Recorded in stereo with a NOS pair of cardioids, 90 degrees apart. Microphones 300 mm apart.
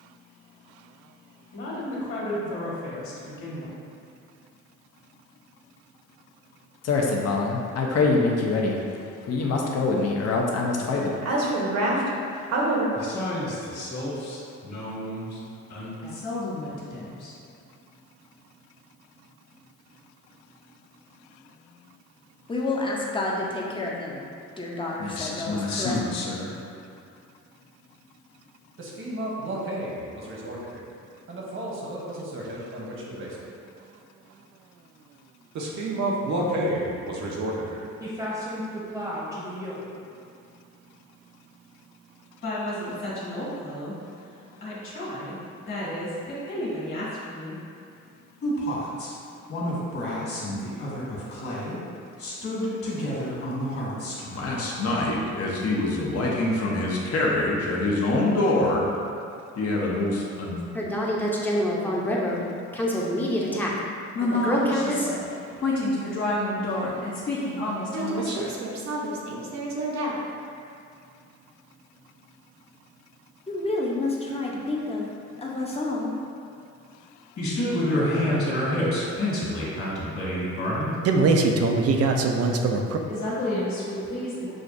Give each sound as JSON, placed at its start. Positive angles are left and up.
{"t": 1.5, "sound": "a woman speaking", "azimuth_deg": 45, "distance_m": 1.5}
{"t": 6.8, "sound": "a man speaking", "azimuth_deg": 60, "distance_m": 0.7}
{"t": 11.2, "sound": "a woman speaking", "azimuth_deg": -60, "distance_m": 1.0}
{"t": 12.9, "sound": "a man speaking", "azimuth_deg": 60, "distance_m": 1.6}
{"t": 16.0, "sound": "a woman speaking", "azimuth_deg": 45, "distance_m": 1.8}
{"t": 22.5, "sound": "a woman speaking", "azimuth_deg": 15, "distance_m": 0.7}
{"t": 25.0, "sound": "a man speaking", "azimuth_deg": 60, "distance_m": 0.8}
{"t": 28.8, "sound": "a man speaking", "azimuth_deg": -45, "distance_m": 1.0}
{"t": 35.5, "sound": "a man speaking", "azimuth_deg": -70, "distance_m": 0.9}
{"t": 38.0, "sound": "a woman speaking", "azimuth_deg": -10, "distance_m": 0.9}
{"t": 42.4, "sound": "a woman speaking", "azimuth_deg": 45, "distance_m": 1.8}
{"t": 48.4, "sound": "a woman speaking", "azimuth_deg": 45, "distance_m": 1.8}
{"t": 54.4, "sound": "a man speaking", "azimuth_deg": 55, "distance_m": 0.9}
{"t": 60.8, "sound": "a woman speaking", "azimuth_deg": 5, "distance_m": 0.7}
{"t": 64.2, "sound": "a woman speaking", "azimuth_deg": 40, "distance_m": 0.8}
{"t": 67.9, "sound": "a woman speaking", "azimuth_deg": -65, "distance_m": 0.9}
{"t": 73.5, "sound": "a woman speaking", "azimuth_deg": 20, "distance_m": 0.7}
{"t": 77.4, "sound": "a man speaking", "azimuth_deg": 45, "distance_m": 1.8}
{"t": 81.0, "sound": "a man speaking", "azimuth_deg": -60, "distance_m": 0.5}
{"t": 83.1, "sound": "a woman speaking", "azimuth_deg": 70, "distance_m": 1.6}